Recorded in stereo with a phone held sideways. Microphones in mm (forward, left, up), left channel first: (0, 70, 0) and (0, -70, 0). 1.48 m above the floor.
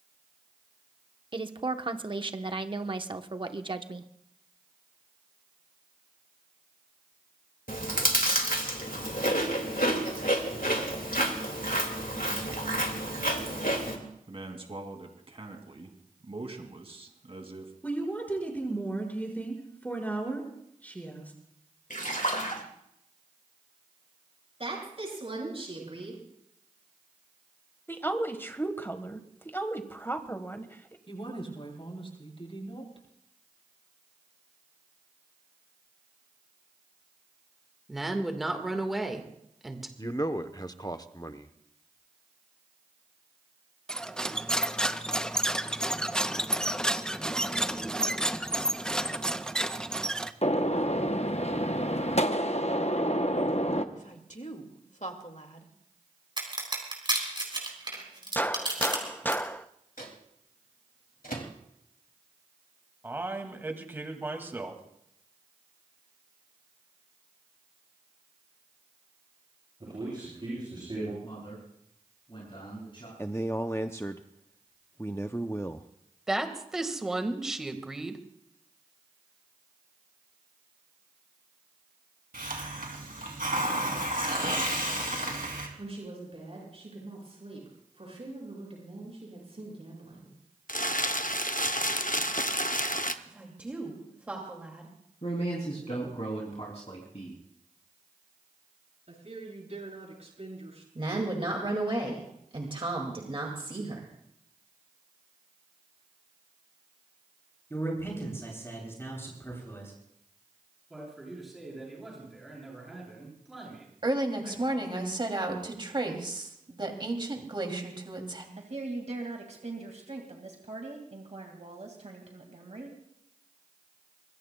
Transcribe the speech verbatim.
It is poor consolation that I know myself for what you judge me. The man swallowed it mechanically, motionless, as if... Will you want anything more, do you think, for an hour? She asked. That's this one, she agreed. The only true color, the only proper one. He won his wife honestly, did he not? Nan would not run away, and... You know it has cost money. Thought the lad. I'm educated myself. The police accused the stable mother, went on the child. And they all answered, we never will. That's this one, she agreed. When she was in bed, she could not sleep, for fear of the look of men she had seen gambling. If I do, thought the lad. Romances don't grow in parts like thee. I fear you dare not expend your... Nan would not run away, and Tom did not see her. Your repentance, I said, is now superfluous. But for you to say that he wasn't there and never had been, blimey. Early next morning I set out to trace the ancient glacier to its head. I fear you dare not expend your strength on this party, inquired Wallace, turning to Montgomery.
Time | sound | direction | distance
1.3 | a woman speaking | 35° right (ahead or behind) | 0.9 m
7.7 | chewing | 85° left | 2 m
14.3 | a man speaking | 40° right (ahead or behind) | 2.5 m
17.8 | a woman speaking | 15° left (ahead or behind) | 5 m
21.9 | a splash | 65° left (ahead or behind) | 1.9 m
24.6 | a woman speaking | 40° right (ahead or behind) | 7 m
27.9 | a woman speaking | 15° left (ahead or behind) | 1.3 m
31.1 | a woman speaking | 45° left (ahead or behind) | 8 m
37.9 | a woman speaking | centre (ahead or behind) | 1.6 m
40.0 | a man speaking | 30° left (ahead or behind) | 0.8 m
43.9 | cutlery clinking | 5° left (ahead or behind) | 0.6 m
50.4 | a gunshot | 50° left (ahead or behind) | 0.8 m
54.0 | a woman speaking | 60° left (ahead or behind) | 2 m
56.4 | a crack | 35° right (ahead or behind) | 4.5 m
58.4 | a gunshot | 10° left (ahead or behind) | 0.5 m
60.0 | a microwave | 85° left | 2.5 m
63.0 | a man speaking | 15° right (ahead or behind) | 2 m
69.8 | a man speaking | 35° right (ahead or behind) | 8 m
71.2 | a man speaking | 35° left (ahead or behind) | 7 m
73.2 | a man speaking | 15° left (ahead or behind) | 0.5 m
76.3 | a woman speaking | 5° right (ahead or behind) | 1.6 m
82.3 | a hiss | 80° right | 3 m
85.8 | a woman speaking | 45° right (ahead or behind) | 6 m
90.7 | crumpling | 70° left (ahead or behind) | 0.7 m
93.3 | a woman speaking | 10° right (ahead or behind) | 2.5 m
95.2 | a man speaking | 50° left (ahead or behind) | 3 m
99.1 | a woman speaking | 50° right (ahead or behind) | 7.5 m
101.0 | a woman speaking | 40° right (ahead or behind) | 2 m
107.7 | a man speaking | 15° left (ahead or behind) | 7.5 m
110.9 | a man speaking | centre (ahead or behind) | 8.5 m
114.0 | a woman speaking | 35° right (ahead or behind) | 2.5 m
118.6 | a woman speaking | 55° right (ahead or behind) | 2 m